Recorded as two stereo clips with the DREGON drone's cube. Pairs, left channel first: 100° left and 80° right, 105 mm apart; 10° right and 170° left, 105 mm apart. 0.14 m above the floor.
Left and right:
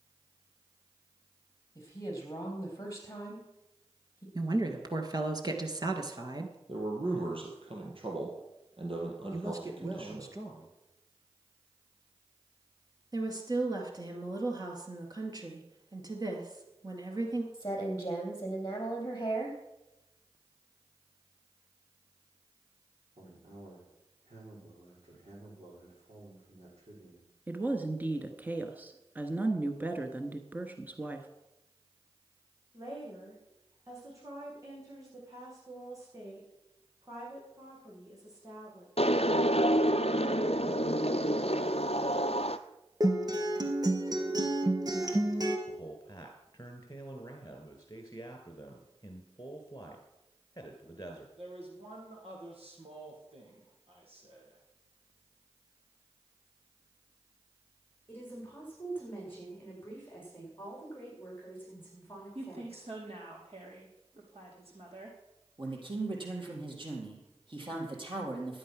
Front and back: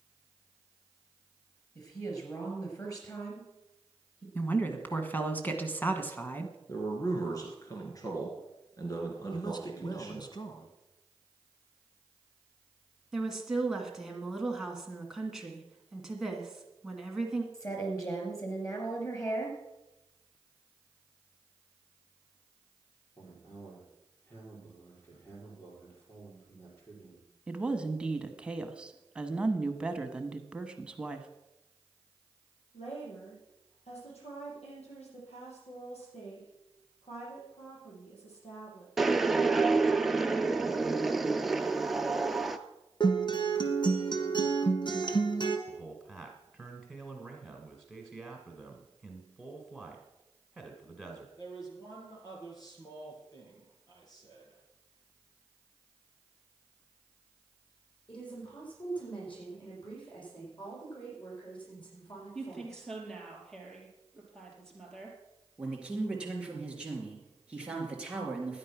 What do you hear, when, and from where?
1.8 s a woman speaking: 45° left, 4 m
4.3 s a woman speaking: 75° right, 1.3 m
6.7 s a man speaking: 65° right, 2.5 m
9.3 s a man speaking: 35° right, 1.7 m
13.1 s a woman speaking: 105° right, 2 m
17.5 s a woman speaking: 45° left, 3.5 m
23.2 s a man speaking: 80° right, 6 m
27.5 s a woman speaking: 125° right, 1.1 m
32.7 s a woman speaking: 20° right, 6.5 m
39.0 s a whoosh: 80° left, 0.6 m
43.0 s a guitar: 40° right, 1.5 m
45.7 s a man speaking: 75° left, 1.5 m
51.4 s a man speaking: 60° right, 5 m
58.1 s a woman speaking: 30° left, 8.5 m
62.4 s a woman speaking: 95° right, 4.5 m
65.6 s a man speaking: 110° right, 3.5 m